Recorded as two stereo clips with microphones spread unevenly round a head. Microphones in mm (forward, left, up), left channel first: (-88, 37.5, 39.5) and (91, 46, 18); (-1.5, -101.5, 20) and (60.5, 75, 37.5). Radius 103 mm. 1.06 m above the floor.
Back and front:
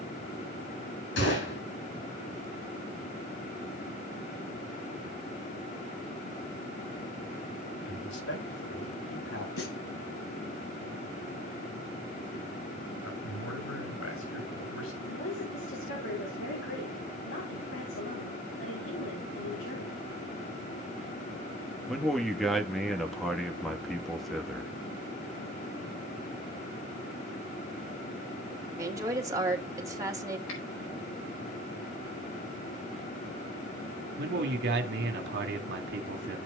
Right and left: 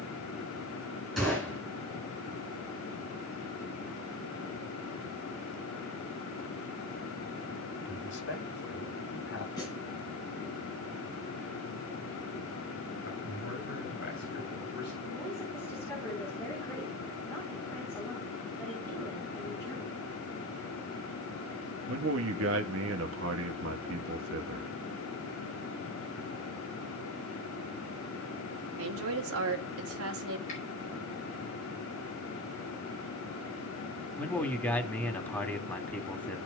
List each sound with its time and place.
1.2 s a gunshot: 160° left, 7 m
7.8 s a man speaking: 140° right, 3.5 m
9.6 s a snare drum: straight behind, 8.5 m
13.0 s a man speaking: 155° right, 7 m
15.0 s a woman speaking: 175° left, 4 m
21.9 s a man speaking: 90° left, 1.4 m
28.8 s a woman speaking: 75° left, 2.5 m
30.5 s a finger snap: 165° right, 5 m
34.2 s a man speaking: 30° right, 2.5 m